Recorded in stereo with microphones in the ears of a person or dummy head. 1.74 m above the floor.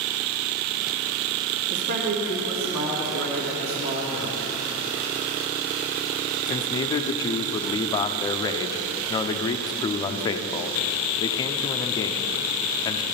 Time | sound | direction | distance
1.7 | a man speaking | 50° right (ahead or behind) | 1.9 m
6.5 | a man speaking | 20° left (ahead or behind) | 0.6 m